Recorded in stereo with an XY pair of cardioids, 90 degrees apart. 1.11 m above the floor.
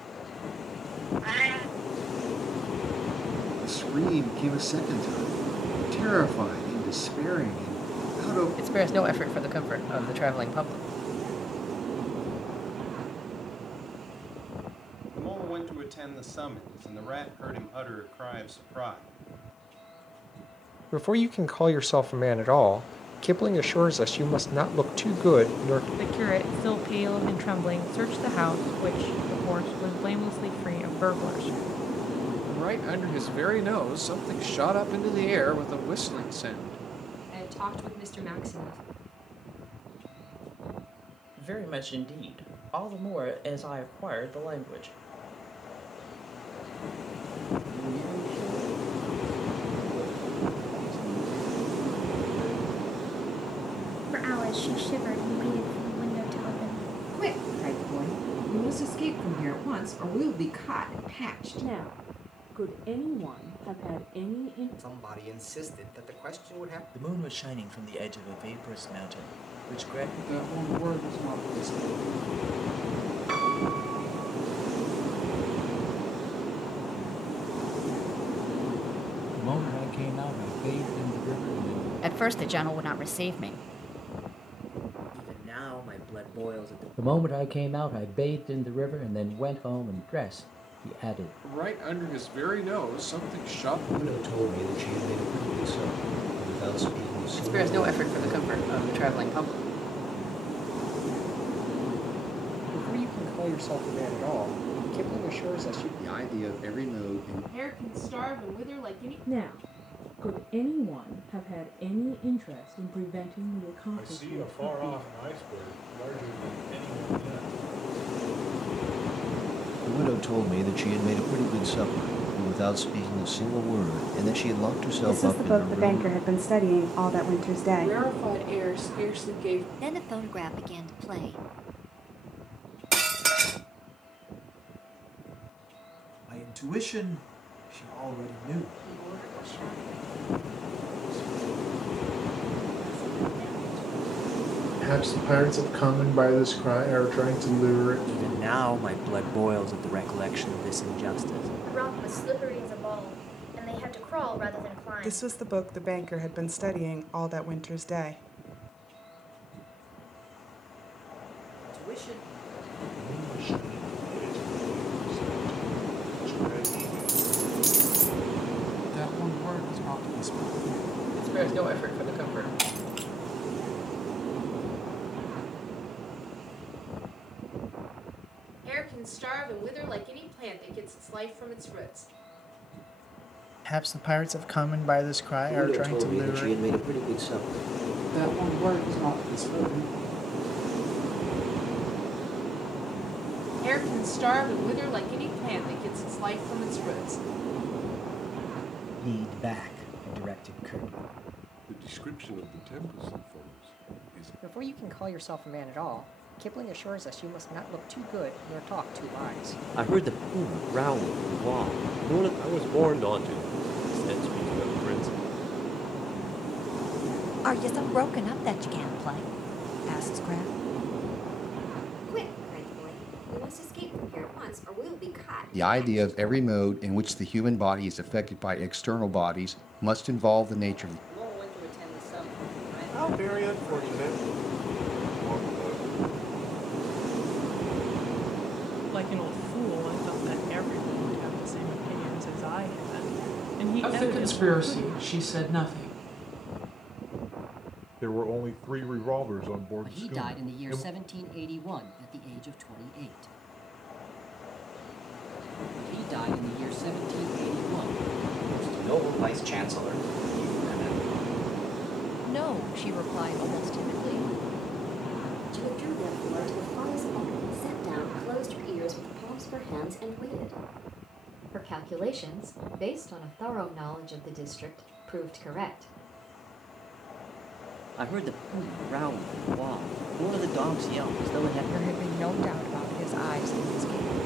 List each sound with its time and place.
1.2 s a cat meowing: 60° right, 0.9 m
3.6 s a man speaking: 20° right, 2.0 m
8.6 s a man speaking: 10° left, 0.7 m
15.2 s a man speaking: 35° right, 2.5 m
20.9 s a man speaking: 15° left, 0.5 m
26.0 s a woman speaking: 55° left, 0.5 m
32.5 s a man speaking: 65° right, 0.7 m
37.3 s a woman speaking: 35° right, 3 m
41.4 s a woman speaking: 30° right, 1.5 m
47.7 s a man speaking: 25° right, 1.6 m
54.1 s a woman speaking: 15° right, 1.9 m
57.1 s a woman speaking: 25° right, 2.5 m
61.6 s a woman speaking: 45° right, 1.1 m
64.8 s a man speaking: 40° right, 2 m
66.9 s a man speaking: 25° right, 1.3 m
70.2 s a woman speaking: 65° right, 1.6 m
73.3 s a piano: 70° right, 4 m
79.4 s a man speaking: 50° left, 0.6 m
82.0 s a woman speaking: 10° left, 0.7 m
85.1 s a man speaking: 25° right, 3.5 m
87.0 s a man speaking: 5° right, 0.8 m
91.4 s a man speaking: 60° right, 1.6 m
93.9 s a man speaking: 40° right, 4 m
97.4 s a man speaking: 50° right, 1.5 m
102.7 s a man speaking: 15° right, 2 m
106.0 s a man speaking: 15° right, 2.0 m
107.5 s a woman speaking: 25° right, 2 m
109.3 s a woman speaking: 15° right, 1.9 m
114.0 s a man speaking: 50° right, 3.5 m
119.9 s a man speaking: straight ahead, 0.8 m
125.0 s a woman speaking: 40° right, 0.8 m
127.8 s a woman speaking: 70° right, 2.5 m
129.8 s a woman speaking: 40° right, 0.9 m
132.9 s dishes clattering: 70° right, 1.9 m
136.3 s a man speaking: 30° right, 2.5 m
138.8 s a woman speaking: 70° right, 5 m
144.8 s a man speaking: 40° right, 1.5 m
148.1 s a man speaking: 35° right, 0.8 m
151.7 s a woman speaking: 40° right, 4 m
155.0 s a woman speaking: 20° right, 1.0 m
161.5 s a man speaking: 50° right, 3 m
163.0 s a man speaking: 60° right, 4 m
166.6 s a dropped coin: 50° right, 2.5 m
168.8 s a woman speaking: 5° right, 1.1 m
171.2 s a man speaking: 60° right, 3.5 m
172.6 s breaking glass: 20° right, 1.9 m
178.7 s a woman speaking: 65° right, 4.5 m
183.7 s a man speaking: 20° left, 0.6 m
185.5 s a man speaking: 55° right, 2 m
188.0 s a woman speaking: 65° right, 2.5 m
193.6 s a woman speaking: 55° right, 2 m
199.0 s a man speaking: 20° right, 1.1 m
201.7 s a man speaking: 45° right, 1.3 m
204.4 s a man speaking: 65° right, 0.8 m
209.8 s a man speaking: 20° right, 0.8 m
212.4 s a man speaking: 20° right, 0.8 m
217.4 s a woman speaking: 50° left, 0.6 m
222.1 s a woman speaking: 50° right, 4 m
225.5 s a man speaking: 10° left, 0.7 m
231.1 s a man speaking: 65° right, 3.5 m
232.9 s a man speaking: 50° right, 3 m
238.9 s a woman speaking: 70° right, 0.9 m
243.8 s a woman speaking: 35° right, 3.5 m
248.0 s a man speaking: 5° right, 0.7 m
249.8 s a man speaking: 20° right, 1.5 m
255.8 s a man speaking: 65° right, 1.5 m
258.5 s a man speaking: 65° right, 4 m
262.2 s a woman speaking: 65° left, 0.5 m
265.5 s a woman speaking: 60° right, 4 m
271.5 s a woman speaking: 40° right, 1.8 m
278.0 s a man speaking: 60° right, 1.0 m
281.7 s a woman speaking: 30° left, 0.6 m